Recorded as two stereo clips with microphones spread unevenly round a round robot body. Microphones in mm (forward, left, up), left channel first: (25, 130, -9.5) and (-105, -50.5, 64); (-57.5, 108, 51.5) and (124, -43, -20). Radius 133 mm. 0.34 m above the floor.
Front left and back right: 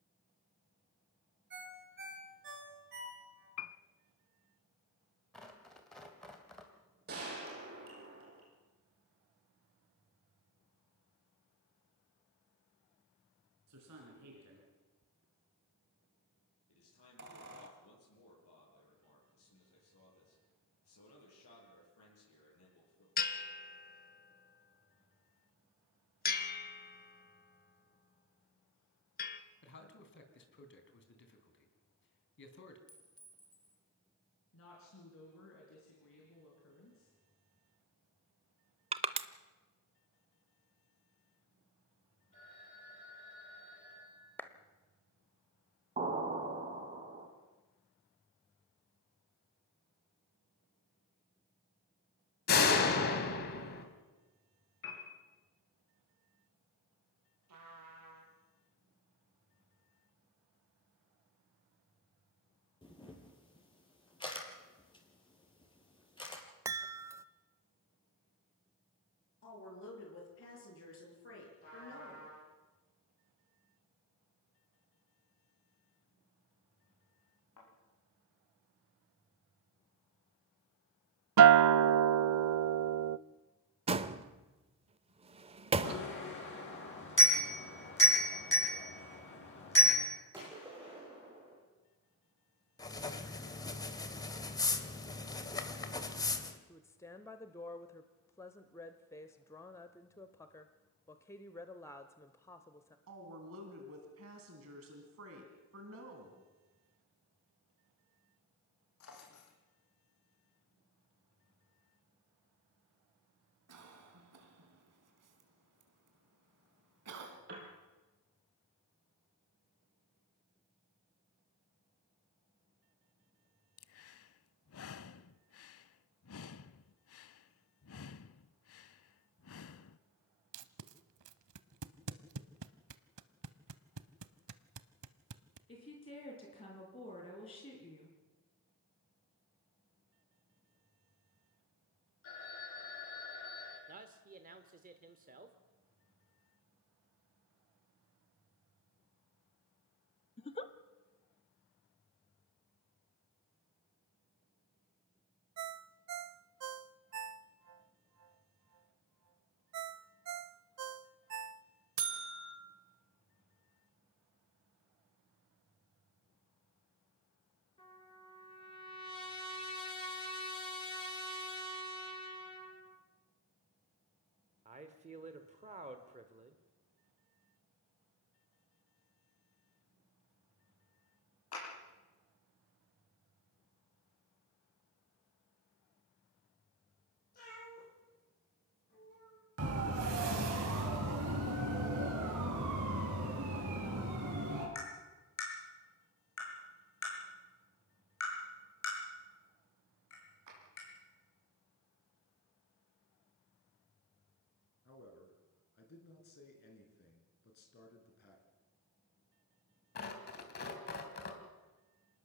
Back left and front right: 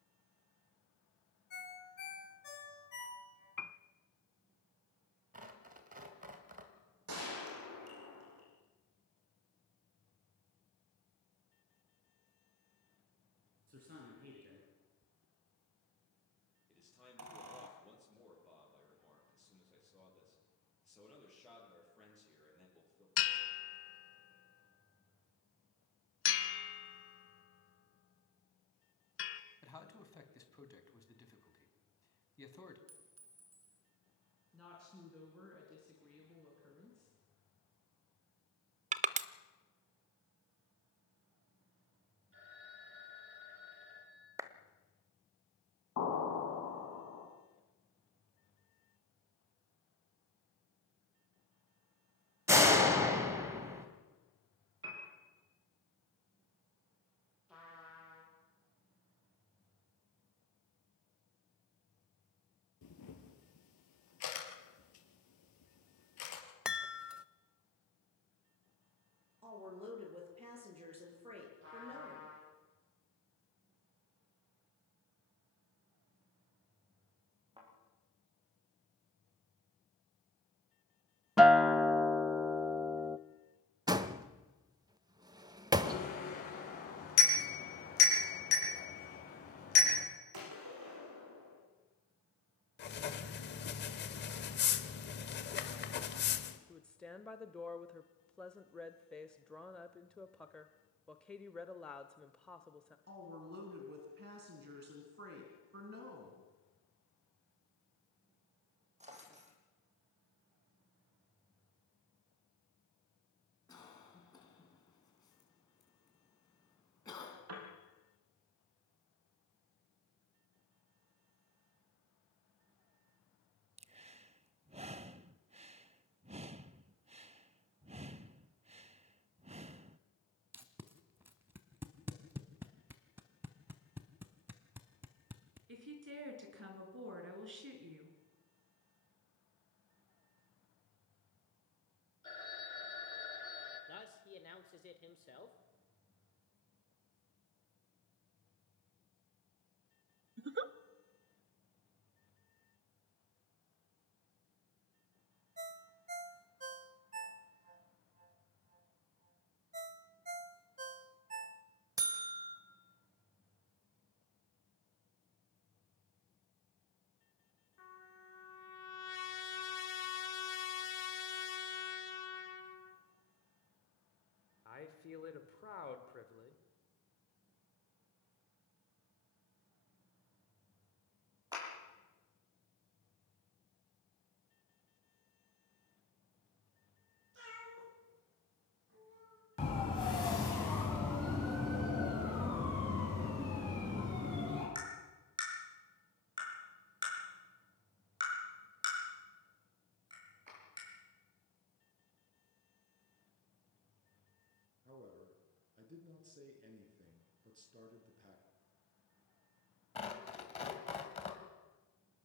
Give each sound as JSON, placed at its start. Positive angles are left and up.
{"t": 1.5, "sound": "a ringtone", "azimuth_deg": -165, "distance_m": 5.5}
{"t": 3.6, "sound": "a piano", "azimuth_deg": 60, "distance_m": 0.9}
{"t": 5.3, "sound": "tearing paper", "azimuth_deg": -20, "distance_m": 2.0}
{"t": 7.1, "sound": "a gunshot", "azimuth_deg": -70, "distance_m": 5.0}
{"t": 13.7, "sound": "a man speaking", "azimuth_deg": -95, "distance_m": 4.5}
{"t": 15.0, "sound": "a squeak", "azimuth_deg": -75, "distance_m": 2.0}
{"t": 16.7, "sound": "a man speaking", "azimuth_deg": 50, "distance_m": 10.0}
{"t": 23.2, "sound": "a bell", "azimuth_deg": 105, "distance_m": 1.5}
{"t": 29.6, "sound": "a man speaking", "azimuth_deg": 55, "distance_m": 3.0}
{"t": 32.9, "sound": "a clink", "azimuth_deg": -15, "distance_m": 2.0}
{"t": 34.5, "sound": "a woman speaking", "azimuth_deg": 50, "distance_m": 5.0}
{"t": 38.9, "sound": "crushing", "azimuth_deg": -50, "distance_m": 0.6}
{"t": 42.3, "sound": "a phone ringing", "azimuth_deg": -10, "distance_m": 6.5}
{"t": 44.4, "sound": "a clap", "azimuth_deg": 5, "distance_m": 1.1}
{"t": 46.0, "sound": "an explosion", "azimuth_deg": 175, "distance_m": 4.0}
{"t": 52.5, "sound": "a door slam", "azimuth_deg": 30, "distance_m": 2.0}
{"t": 54.8, "sound": "a piano", "azimuth_deg": 25, "distance_m": 6.0}
{"t": 57.5, "sound": "a trumpet", "azimuth_deg": -125, "distance_m": 4.0}
{"t": 62.8, "sound": "a camera shutter", "azimuth_deg": 125, "distance_m": 4.0}
{"t": 66.7, "sound": "a chime", "azimuth_deg": -20, "distance_m": 0.5}
{"t": 69.4, "sound": "a woman speaking", "azimuth_deg": 25, "distance_m": 6.5}
{"t": 71.6, "sound": "a trumpet", "azimuth_deg": -5, "distance_m": 9.5}
{"t": 77.6, "sound": "a thud", "azimuth_deg": 30, "distance_m": 9.5}
{"t": 81.4, "sound": "a guitar", "azimuth_deg": -120, "distance_m": 0.5}
{"t": 83.9, "sound": "a door slam", "azimuth_deg": -50, "distance_m": 0.7}
{"t": 85.8, "sound": "a bicycle bell", "azimuth_deg": 85, "distance_m": 7.5}
{"t": 90.3, "sound": "a gunshot", "azimuth_deg": -45, "distance_m": 8.5}
{"t": 92.8, "sound": "writing", "azimuth_deg": 95, "distance_m": 1.8}
{"t": 96.7, "sound": "a woman speaking", "azimuth_deg": 30, "distance_m": 0.9}
{"t": 103.1, "sound": "a woman speaking", "azimuth_deg": -80, "distance_m": 3.5}
{"t": 109.0, "sound": "a drawer", "azimuth_deg": 25, "distance_m": 3.5}
{"t": 113.7, "sound": "a cough", "azimuth_deg": -140, "distance_m": 4.0}
{"t": 117.5, "sound": "a piano", "azimuth_deg": -70, "distance_m": 3.5}
{"t": 123.8, "sound": "breathing", "azimuth_deg": 25, "distance_m": 0.6}
{"t": 130.5, "sound": "tape being pulled", "azimuth_deg": -120, "distance_m": 0.8}
{"t": 135.7, "sound": "a woman speaking", "azimuth_deg": -10, "distance_m": 4.5}
{"t": 142.2, "sound": "a phone ringing", "azimuth_deg": 65, "distance_m": 9.5}
{"t": 143.9, "sound": "a man speaking", "azimuth_deg": -170, "distance_m": 1.3}
{"t": 150.4, "sound": "a giggle", "azimuth_deg": -5, "distance_m": 0.6}
{"t": 155.6, "sound": "a ringtone", "azimuth_deg": -95, "distance_m": 0.6}
{"t": 162.0, "sound": "a buzzer", "azimuth_deg": -100, "distance_m": 1.7}
{"t": 167.8, "sound": "a trumpet", "azimuth_deg": 120, "distance_m": 4.0}
{"t": 174.7, "sound": "a man speaking", "azimuth_deg": 170, "distance_m": 1.5}
{"t": 181.5, "sound": "a clap", "azimuth_deg": 35, "distance_m": 9.0}
{"t": 187.3, "sound": "a cat meowing", "azimuth_deg": -5, "distance_m": 8.0}
{"t": 189.6, "sound": "a siren", "azimuth_deg": -145, "distance_m": 3.0}
{"t": 194.8, "sound": "tapping", "azimuth_deg": 30, "distance_m": 7.0}
{"t": 200.5, "sound": "a clap", "azimuth_deg": -95, "distance_m": 6.0}
{"t": 204.8, "sound": "a man speaking", "azimuth_deg": 15, "distance_m": 3.5}
{"t": 209.9, "sound": "tearing paper", "azimuth_deg": 70, "distance_m": 2.5}